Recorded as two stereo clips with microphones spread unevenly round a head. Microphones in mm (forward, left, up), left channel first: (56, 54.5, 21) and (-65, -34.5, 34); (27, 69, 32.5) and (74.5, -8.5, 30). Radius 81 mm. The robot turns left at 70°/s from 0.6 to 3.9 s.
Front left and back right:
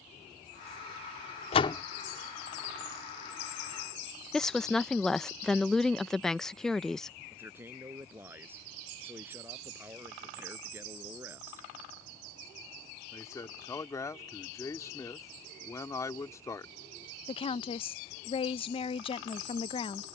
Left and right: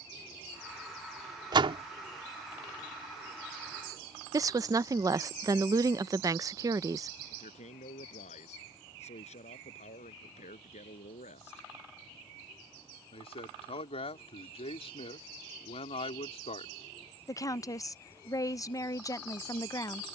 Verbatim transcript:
This was nothing less than the looting of the bank's securities. There came no replies, so he shut off the power and prepared to get a little rest. They said, telegraph to J. Smith when I would start. The Countess raised Mary gently from the ground.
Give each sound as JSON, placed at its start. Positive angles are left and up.
{"t": 1.5, "sound": "a door slam", "azimuth_deg": -15}
{"t": 4.3, "sound": "a woman speaking", "azimuth_deg": -40}
{"t": 7.3, "sound": "a man speaking", "azimuth_deg": 140}
{"t": 13.1, "sound": "a man speaking", "azimuth_deg": 110}
{"t": 17.3, "sound": "a woman speaking", "azimuth_deg": 75}